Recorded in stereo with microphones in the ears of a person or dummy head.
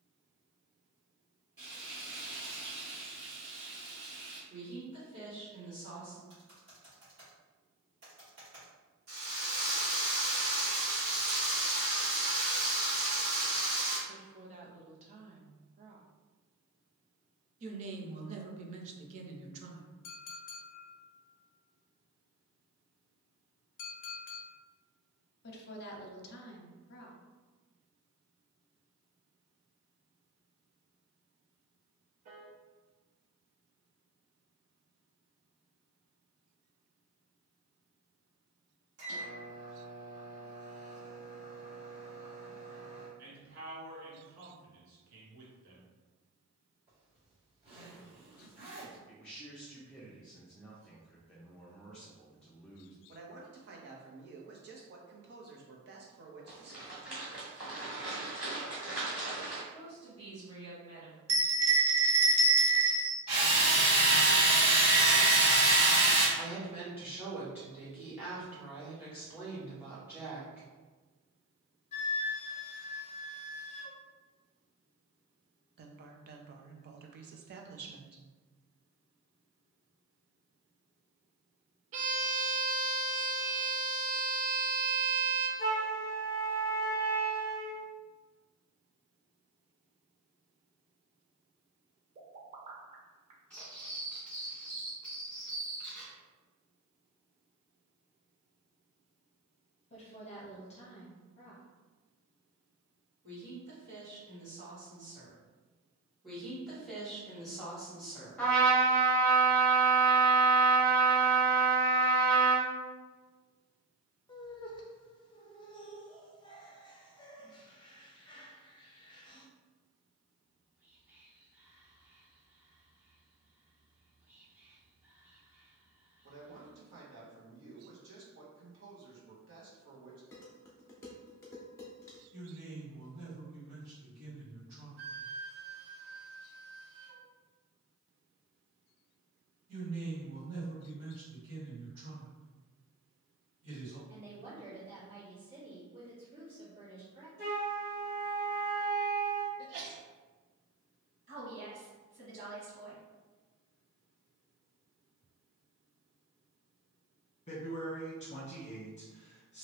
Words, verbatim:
Reheat the fish in the sauce. And for that little time, rock. Your name will never be mentioned again in your trial. But for that little time, rock. And power and confidence came with them. It was sheer stupidity, since nothing could have been more merciful than to lose. What I wanted to find out from you was just what composers were best for which to Most of these were young men of I had meant to show it to Dickie after I had explained about Jack. Dunbar and Dunbar and Balderby's establishment. But for that little time, rock. Reheat the fish in the sauce and serve. Reheat the fish in the sauce and serve. What I wanted to find out from you was just what composers were best for which... Your name will never be mentioned again in your trial. Your name will never be mentioned again in your trial. It is all... And they wondered at that mighty city with its roofs of burnished brass. Oh yes, said the jolliest boy. February twenty-eighth,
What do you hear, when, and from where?
1.6 s frying: 25° right (ahead or behind), 1.2 m
4.5 s a woman speaking: 30° right (ahead or behind), 1.6 m
6.3 s typing on a keyboard: 30° right (ahead or behind), 1.5 m
9.1 s a drill: 45° right (ahead or behind), 1.6 m
14.1 s a woman speaking: 35° right (ahead or behind), 0.6 m
17.6 s a man speaking: 40° right (ahead or behind), 0.7 m
20.0 s a clink: 45° left (ahead or behind), 0.5 m
25.4 s a woman speaking: 55° left (ahead or behind), 0.6 m
32.2 s a piano: 40° right (ahead or behind), 0.9 m
39.0 s a microwave: 70° right (ahead or behind), 1.5 m
43.2 s a man speaking: 60° right (ahead or behind), 1.7 m
46.9 s a zipper: 30° right (ahead or behind), 1.7 m
49.1 s a man speaking: 5° left (ahead or behind), 0.6 m
53.1 s a man speaking: 50° right (ahead or behind), 0.7 m
56.5 s a rattle: 10° right (ahead or behind), 1.2 m
59.7 s a woman speaking: 35° right (ahead or behind), 1.8 m
61.3 s a bell: 70° right (ahead or behind), 0.7 m
63.3 s a drill: 30° right (ahead or behind), 1.9 m
66.4 s a woman speaking: 10° right (ahead or behind), 1.4 m
71.9 s a flute: 35° left (ahead or behind), 0.6 m
75.8 s a woman speaking: 50° right (ahead or behind), 0.5 m
81.9 s a violin: 40° right (ahead or behind), 0.6 m
85.6 s a flute: 45° left (ahead or behind), 0.7 m
92.2 s a pop: 45° right (ahead or behind), 0.8 m
93.5 s cutlery clinking: 10° left (ahead or behind), 1.3 m
99.9 s a woman speaking: 35° left (ahead or behind), 0.7 m
103.2 s a woman speaking: 60° right (ahead or behind), 1.9 m
106.2 s a woman speaking: 5° left (ahead or behind), 1.4 m
108.4 s a trumpet: 10° left (ahead or behind), 1.1 m
114.3 s laughter: 25° left (ahead or behind), 0.6 m
120.4 s whispering: 10° right (ahead or behind), 0.7 m
126.2 s a man speaking: 65° right (ahead or behind), 1.3 m
130.3 s dishes clattering: 15° left (ahead or behind), 0.6 m
132.3 s a man speaking: 75° right (ahead or behind), 1.7 m
135.0 s a flute: 60° right (ahead or behind), 0.6 m
139.7 s a man speaking: 85° right, 1.8 m
144.1 s a woman speaking: 45° right (ahead or behind), 2.0 m
147.4 s a flute: 45° right (ahead or behind), 1.8 m
149.6 s a sneeze: 55° right (ahead or behind), 1.1 m
151.3 s a woman speaking: 60° right (ahead or behind), 1.4 m
157.5 s a man speaking: 40° left (ahead or behind), 0.9 m